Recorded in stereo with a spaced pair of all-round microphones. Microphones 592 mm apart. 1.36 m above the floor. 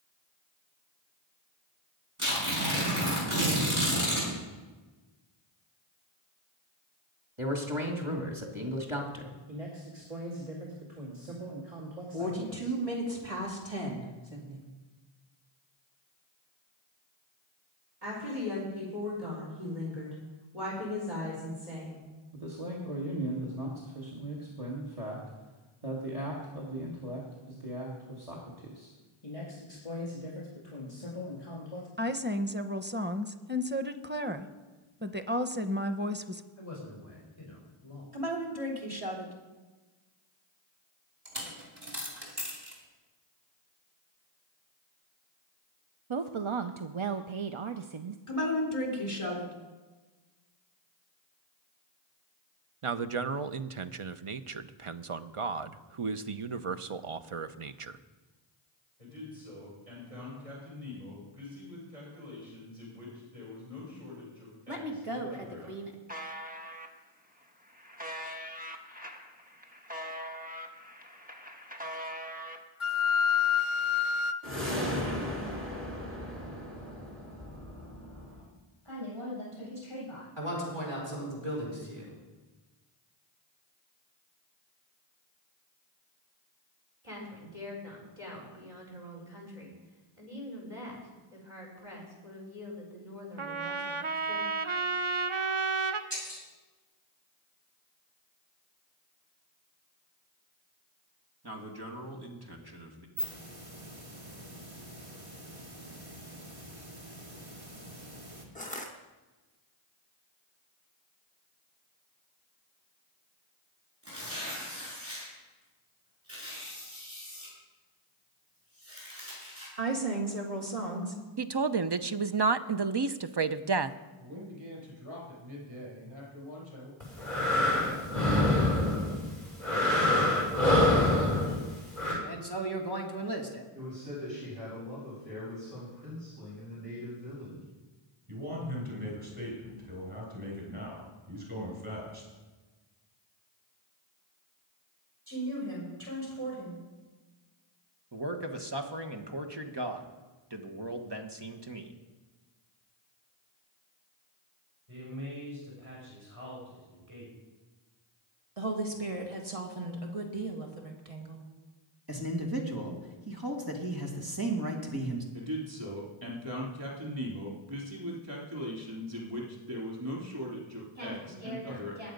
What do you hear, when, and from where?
2.2 s tearing paper: 55° right (ahead or behind), 6.5 m
7.4 s a man speaking: 55° right (ahead or behind), 2.5 m
9.5 s a man speaking: 85° right, 2.5 m
12.1 s a woman speaking: 70° right (ahead or behind), 3.5 m
18.0 s a woman speaking: 85° right, 4 m
22.3 s a man speaking: 75° right (ahead or behind), 1.9 m
29.2 s a man speaking: 60° left (ahead or behind), 3.5 m
32.0 s a woman speaking: 20° right (ahead or behind), 0.7 m
36.6 s a man speaking: 25° left (ahead or behind), 4.5 m
38.1 s a woman speaking: 75° right (ahead or behind), 3 m
41.2 s a dropped coin: 75° right (ahead or behind), 3.5 m
46.1 s a woman speaking: 55° right (ahead or behind), 0.6 m
48.3 s a woman speaking: 55° left (ahead or behind), 3.5 m
52.8 s a man speaking: 60° right (ahead or behind), 0.7 m
59.0 s a man speaking: 80° right, 7 m
64.7 s a woman speaking: 60° right (ahead or behind), 2 m
66.1 s a buzzer: 15° right (ahead or behind), 1.1 m
72.8 s a flute: 55° left (ahead or behind), 0.9 m
74.4 s a whoosh: 85° right, 3 m
78.8 s a woman speaking: 50° right (ahead or behind), 7.5 m
80.4 s a man speaking: 55° right (ahead or behind), 5.5 m
87.0 s a woman speaking: 85° right, 5.5 m
93.4 s a trumpet: 55° right (ahead or behind), 0.7 m
96.1 s breaking glass: 25° right (ahead or behind), 6 m
101.4 s a man speaking: 40° right (ahead or behind), 2 m
103.2 s a hiss: 65° right (ahead or behind), 2 m
108.5 s crushing: 15° left (ahead or behind), 1.5 m
114.0 s tearing paper: 70° right (ahead or behind), 8 m
119.8 s a woman speaking: 85° right, 2.5 m
121.4 s a woman speaking: 45° right (ahead or behind), 0.6 m
124.2 s a man speaking: 55° right (ahead or behind), 6.5 m
127.0 s breathing: 80° right, 5 m
132.2 s a man speaking: 40° right (ahead or behind), 2 m
133.7 s a man speaking: 75° right (ahead or behind), 8.5 m
138.3 s a man speaking: 60° right (ahead or behind), 6.5 m
145.3 s a woman speaking: 80° right, 7 m
148.1 s a man speaking: 45° right (ahead or behind), 1.3 m
154.9 s a man speaking: 80° right, 6 m
158.6 s a woman speaking: 70° right (ahead or behind), 1.8 m
162.1 s a man speaking: 40° right (ahead or behind), 2.5 m
165.3 s a man speaking: 45° right (ahead or behind), 3 m
170.9 s a woman speaking: 85° right, 8.5 m